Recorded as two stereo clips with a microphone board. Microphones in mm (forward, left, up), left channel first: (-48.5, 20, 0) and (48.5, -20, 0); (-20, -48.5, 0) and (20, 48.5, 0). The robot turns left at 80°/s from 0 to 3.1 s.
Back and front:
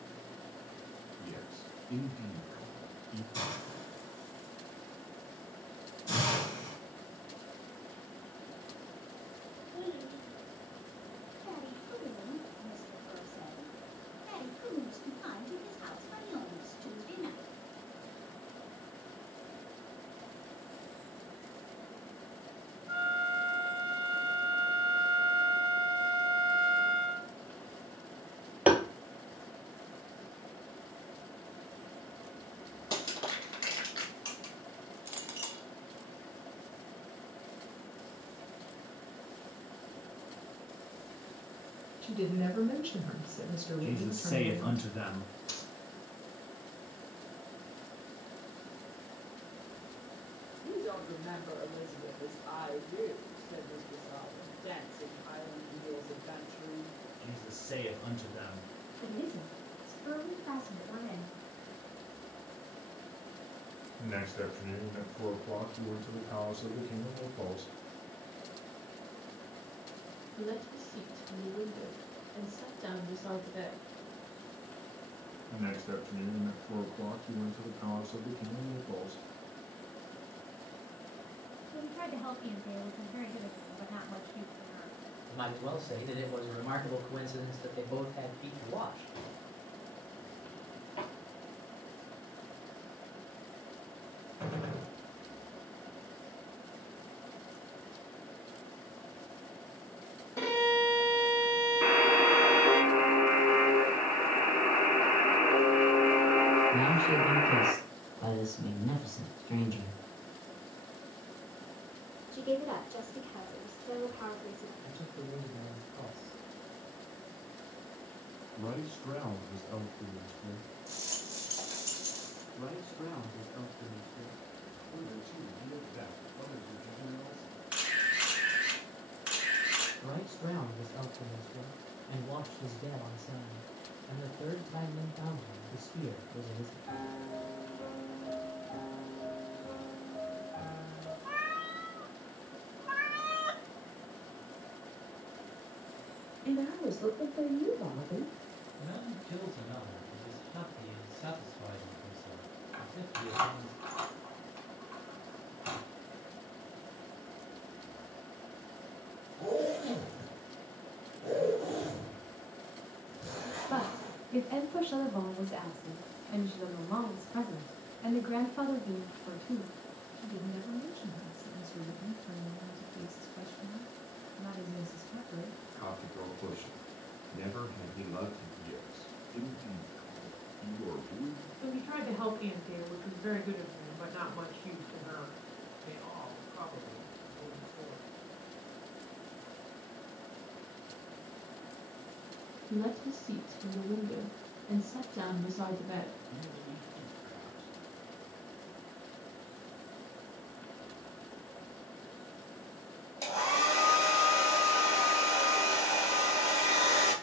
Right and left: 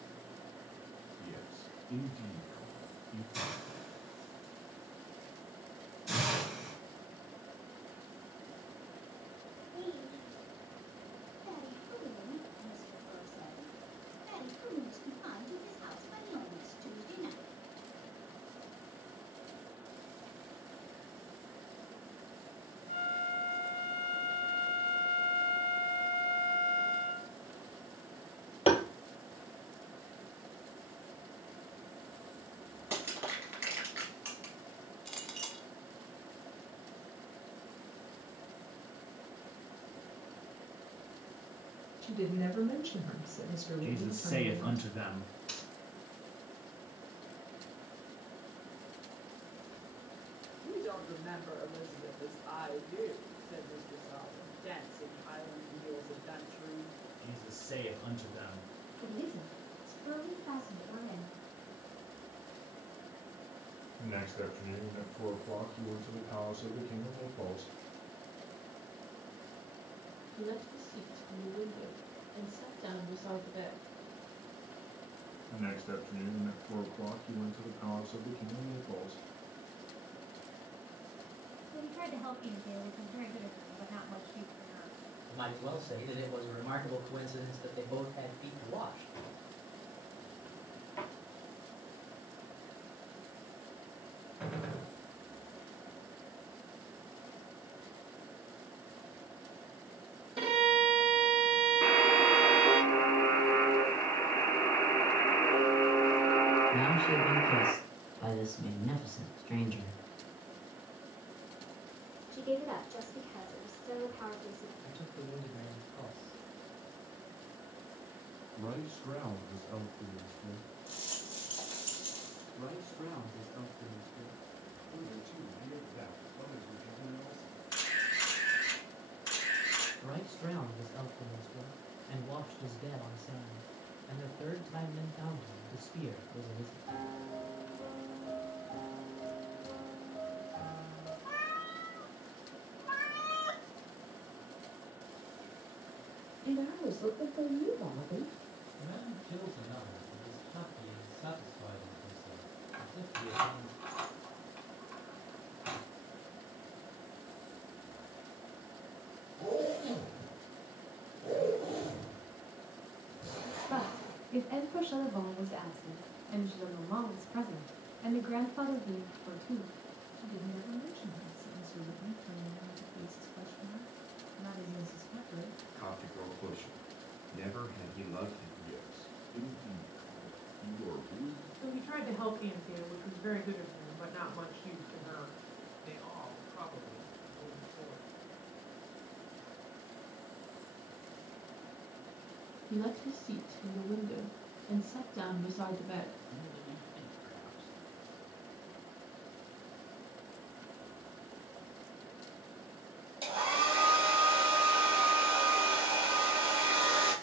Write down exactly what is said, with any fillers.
Yes, indeed. Mm-hmm. She did never mention her, said Mister Wooten. Jesus saith unto them. You don't remember Elizabeth as I do, said Mister Solomon, dancing Highland heels at that tree. Jesus saith unto them. It isn't. It's firmly fastened at one end. Next afternoon at four o'clock we went to the palace of the King of Naples. We left the seat on the window and sat down beside the bed. The next afternoon at four o'clock we went to the palace of the King of Naples. Well, he tried to help you today, which was very good of him, but not much use for her. You might as well say that it was a remarkable coincidence that they both had feet washed. Now she had been kissed by this magnificent stranger. She gave it up just because it was so powerfully seductive. I took the wounded man's pulse. Right Stroud was elf the minstrel. Right Stroud was elf the minstrel. Further too, he looked back. Others were gentlemen also. Right Stroud was elf the minstrel, and watched his dead on sand. And the third time men found him, the spear was in his hand. And ours look like they're you, Bobby. The man who kills another is happy and satisfied with himself, as if he had. But if Emperor Charlemagne was absent, and Charlemagne was present, and the grandfather being before too, she did never mention him, said Mister Wooten, turning around to face his questioner. Not as Missus Cartwright. Coptic girl closer. Never had he loved him. Yes, indeed. You are rude. So he tried to help Aunt Dale, which was very good of him, but not much use to her. They all, probably, moved forward. He left his seat in the window and sat down beside the bed.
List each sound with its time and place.
1.2 s a man speaking: 120° right, 1.3 m; by 3.2 s 90° left, 1.3 m
3.3 s a hiss: 150° left, 1.5 m
9.7 s a child speaking: 95° left, 2 m
11.4 s a woman speaking: 80° left, 1.4 m
22.9 s a flute: 60° left, 1.8 m
28.7 s tapping: 100° right, 0.6 m
32.9 s crushing: 125° left, 1.6 m
35.0 s a clink: 35° right, 0.7 m
42.0 s a woman speaking: 50° left, 1.5 m
43.8 s a man speaking: 100° left, 1.3 m
45.5 s a dropped coin: 170° left, 0.6 m
50.6 s a woman speaking: 140° left, 1.4 m
57.2 s a man speaking: 105° left, 2.5 m
59.0 s a woman speaking: 90° left, 2 m
64.0 s a man speaking: 70° left, 2 m
70.4 s a woman speaking: 70° left, 2 m
75.5 s a man speaking: 40° right, 1.4 m
81.7 s a woman speaking: 120° left, 1.1 m
85.3 s a man speaking: 105° left, 1.9 m
89.1 s a drawer: 170° right, 0.7 m
94.4 s a gunshot: 5° right, 1.3 m
100.4 s a violin: 95° left, 0.8 m
101.8 s a buzzer: 115° right, 1.2 m
106.7 s a man speaking: straight behind, 1.3 m
112.3 s a woman speaking: 30° left, 1.2 m
114.8 s a man speaking: 40° right, 1.2 m
118.6 s a man speaking: 90° left, 1.1 m
120.9 s a rattle: 80° right, 1.1 m
122.5 s a man speaking: 100° left, 1.1 m
124.7 s a man speaking: 95° left, 2.5 m
127.7 s a camera shutter: 95° right, 1.1 m
130.0 s a man speaking: 165° left, 1.3 m
136.9 s a piano: 100° left, 2 m
141.2 s a cat meowing: 85° right, 0.5 m
146.4 s a woman speaking: 70° left, 1.8 m
148.8 s a man speaking: 70° left, 2.0 m
152.7 s keys jangling: 15° left, 1.0 m
159.4 s a zipper: 70° left, 2 m
163.7 s a woman speaking: 110° left, 1.1 m
170.2 s a woman speaking: 30° left, 1.8 m
175.8 s a man speaking: 165° right, 1.3 m
178.6 s a man speaking: 120° right, 1.6 m
181.6 s a woman speaking: 80° right, 1.4 m
185.8 s a man speaking: 25° right, 1.1 m
192.7 s a woman speaking: 45° right, 1.4 m
196.3 s a man speaking: 40° right, 1.1 m
203.2 s a hair dryer: 95° left, 1.1 m